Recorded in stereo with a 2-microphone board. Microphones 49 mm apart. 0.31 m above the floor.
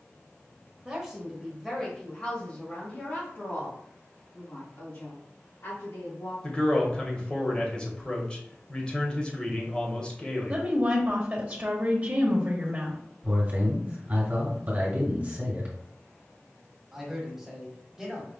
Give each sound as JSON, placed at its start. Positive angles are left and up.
{"t": 0.8, "sound": "a woman speaking", "side_deg": -15, "distance_m": 1.0}
{"t": 6.4, "sound": "a man speaking", "side_deg": 20, "distance_m": 1.0}
{"t": 10.5, "sound": "a woman speaking", "side_deg": -25, "distance_m": 1.0}
{"t": 13.2, "sound": "a man speaking", "side_deg": -35, "distance_m": 1.8}
{"t": 16.9, "sound": "a man speaking", "side_deg": -10, "distance_m": 1.5}